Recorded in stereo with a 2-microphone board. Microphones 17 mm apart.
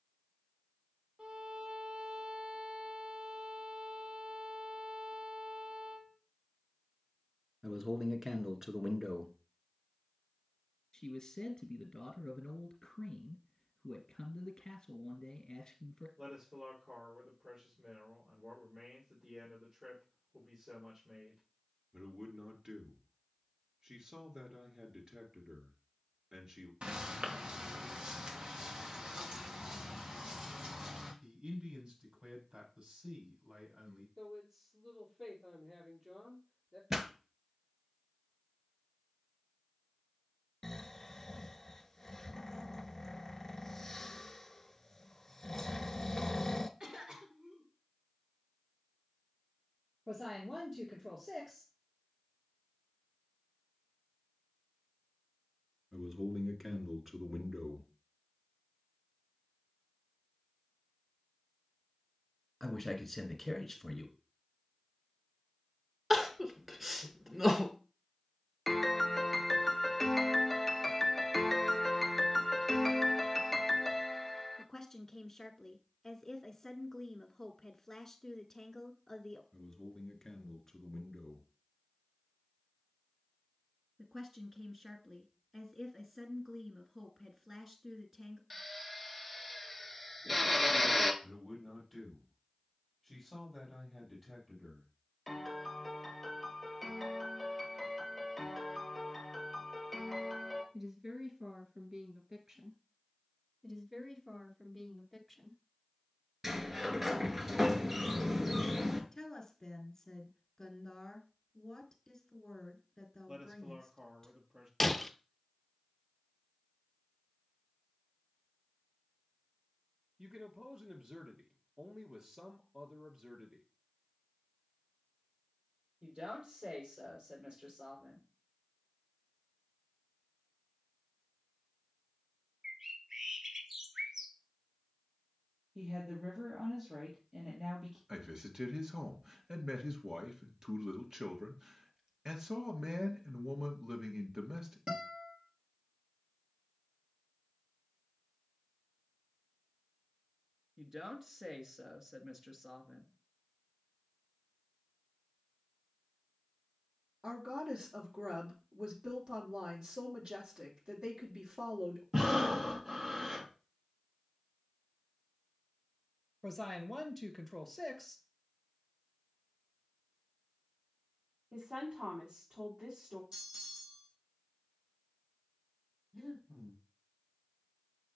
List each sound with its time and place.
1.2 s a violin: 75° right (ahead or behind), 0.8 m
7.6 s a man speaking: 25° right (ahead or behind), 1.1 m
10.9 s a man speaking: 35° left (ahead or behind), 1.6 m
16.2 s a man speaking: 30° right (ahead or behind), 4 m
21.9 s a man speaking: 45° right (ahead or behind), 2 m
26.8 s footsteps: 75° right (ahead or behind), 1.5 m; by 31.1 s 65° right (ahead or behind), 6 m
31.2 s a man speaking: 65° right (ahead or behind), 4.5 m
34.2 s a woman speaking: 30° right (ahead or behind), 3 m
36.9 s a pop: 25° right (ahead or behind), 1.1 m
40.6 s snoring: 15° left (ahead or behind), 0.6 m
46.8 s a cough: 45° right (ahead or behind), 2.5 m
50.1 s a woman speaking: 20° right (ahead or behind), 2 m
55.9 s a man speaking: 25° right (ahead or behind), 1.8 m
62.6 s a man speaking: 5° left (ahead or behind), 1.1 m
66.1 s crying: 15° right (ahead or behind), 1.3 m
68.7 s a piano: 10° left (ahead or behind), 0.5 m
74.6 s a woman speaking: 20° left (ahead or behind), 1.1 m
79.5 s a man speaking: 20° left (ahead or behind), 1.5 m
84.0 s a woman speaking: 15° right (ahead or behind), 1.9 m
88.5 s a drill: 5° right (ahead or behind), 0.9 m
91.2 s a man speaking: 15° right (ahead or behind), 3.5 m
95.3 s a piano: 5° right (ahead or behind), 2 m
100.7 s a woman speaking: 30° right (ahead or behind), 1.7 m
103.6 s a woman speaking: 10° right (ahead or behind), 1.7 m
106.4 s a sliding door: 20° right (ahead or behind), 1.0 m
109.1 s a woman speaking: 30° left (ahead or behind), 1.4 m
113.3 s a man speaking: 40° right (ahead or behind), 2.5 m
114.8 s breaking glass: 10° left (ahead or behind), 0.5 m
120.2 s a man speaking: 55° right (ahead or behind), 2 m
126.0 s a woman speaking: 65° right (ahead or behind), 3.5 m
132.6 s a bird: 35° right (ahead or behind), 1.1 m
135.8 s a woman speaking: 35° right (ahead or behind), 2.5 m
138.1 s a man speaking: 40° right (ahead or behind), 1.7 m
144.9 s a guitar: 55° right (ahead or behind), 2.5 m
150.8 s a woman speaking: 30° right (ahead or behind), 1.4 m
157.2 s a woman speaking: 65° right (ahead or behind), 4 m
162.1 s breathing: 35° right (ahead or behind), 2 m
166.4 s a woman speaking: 5° right (ahead or behind), 2 m
171.5 s a woman speaking: 75° right (ahead or behind), 4.5 m
173.3 s a bell: 45° right (ahead or behind), 2.5 m
176.1 s breathing: 5° right (ahead or behind), 3 m